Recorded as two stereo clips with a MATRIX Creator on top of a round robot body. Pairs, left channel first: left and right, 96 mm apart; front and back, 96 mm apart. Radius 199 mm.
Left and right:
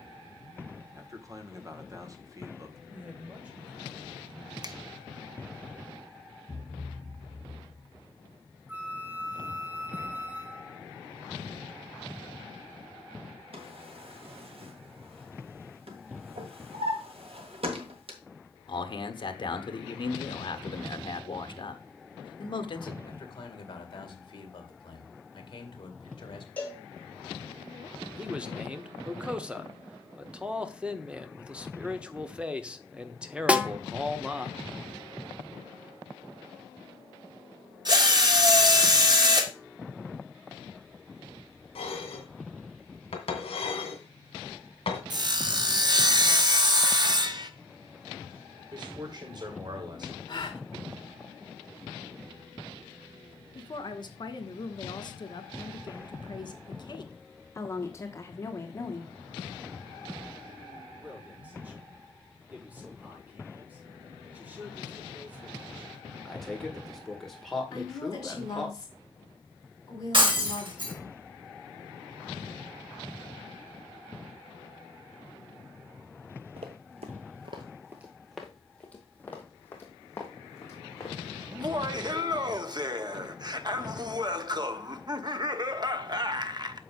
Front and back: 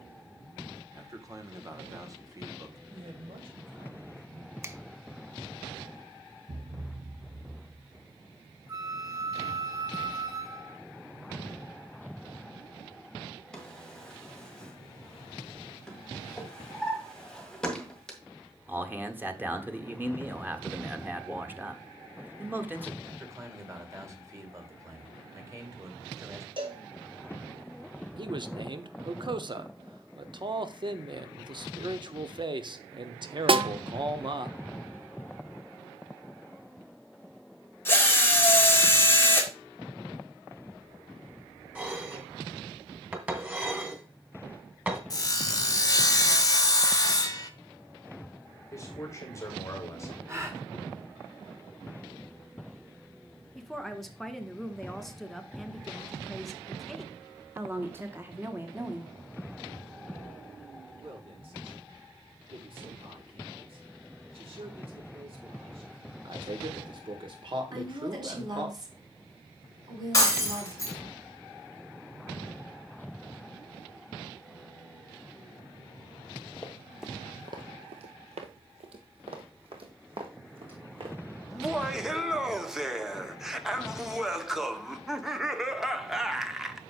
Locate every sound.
0.9 s a man speaking: 135° right, 2.0 m
2.9 s a woman speaking: 165° right, 4 m
4.6 s a finger snap: 125° right, 1.2 m
6.5 s a thud: 165° left, 1.7 m
8.7 s a flute: 155° right, 1.8 m
13.5 s a drawer: 80° right, 2 m
18.7 s a man speaking: 115° left, 1.6 m
23.1 s a man speaking: 125° left, 2.5 m
26.6 s a cowbell: 160° left, 3 m
28.2 s a man speaking: 170° right, 1.3 m
33.5 s a snare drum: 165° right, 0.8 m
37.9 s a drill: 60° right, 2.5 m
41.8 s dishes clattering: 105° left, 2 m
45.1 s sawing: 50° right, 1.2 m
48.7 s a man speaking: 55° right, 2.5 m
50.3 s a gasp: 125° left, 2.5 m
53.5 s a woman speaking: 90° left, 1.9 m
57.5 s a woman speaking: 130° left, 1.7 m
61.0 s a man speaking: 165° right, 5.5 m
66.2 s a man speaking: 175° left, 1.9 m
67.7 s a woman speaking: 140° left, 4.5 m
70.1 s breaking glass: 55° right, 3.5 m
76.6 s running footsteps: 75° right, 0.8 m; by 81.2 s 150° left, 2.5 m
81.5 s laughter: 95° right, 1.5 m